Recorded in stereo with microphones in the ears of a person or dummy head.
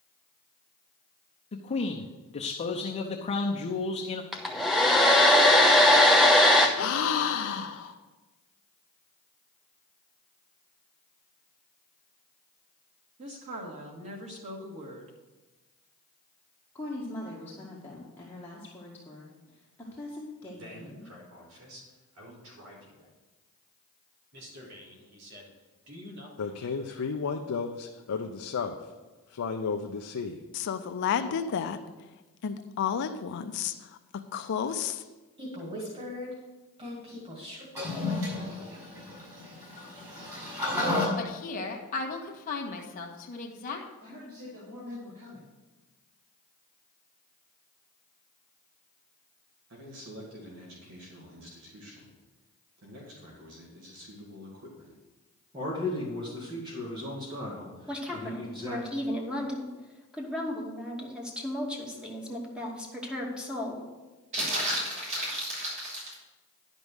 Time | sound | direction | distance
1.5 | a man speaking | 35° left (ahead or behind) | 0.7 m
4.3 | a hair dryer | centre (ahead or behind) | 0.8 m
6.8 | a gasp | 75° left (ahead or behind) | 0.9 m
13.2 | a woman speaking | 35° right (ahead or behind) | 1.8 m
16.8 | a woman speaking | 10° left (ahead or behind) | 1.7 m
20.5 | a man speaking | 80° right | 4 m
24.3 | a man speaking | 65° right (ahead or behind) | 3.5 m
26.4 | a man speaking | 85° left | 0.8 m
30.5 | a woman speaking | 60° left (ahead or behind) | 0.8 m
35.4 | a woman speaking | 30° right (ahead or behind) | 2.5 m
37.8 | a toilet flushing | 20° right (ahead or behind) | 5 m
41.2 | a woman speaking | 45° left (ahead or behind) | 1.8 m
44.0 | a man speaking | 60° right (ahead or behind) | 4.5 m
49.7 | a man speaking | 75° right (ahead or behind) | 2.5 m
55.5 | a man speaking | 25° right (ahead or behind) | 2 m
57.9 | a woman speaking | 5° right (ahead or behind) | 2.5 m
64.3 | crumpling | 40° right (ahead or behind) | 5 m